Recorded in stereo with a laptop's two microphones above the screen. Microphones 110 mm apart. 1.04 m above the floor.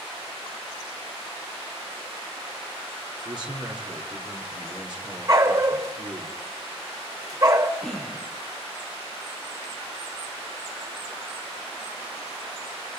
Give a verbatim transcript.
This method begins to once more through.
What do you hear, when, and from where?
3.2 s a man speaking: 45° right (ahead or behind), 2.5 m
5.3 s a dog barking: 35° right (ahead or behind), 1.0 m
7.8 s throat clearing: centre (ahead or behind), 6.5 m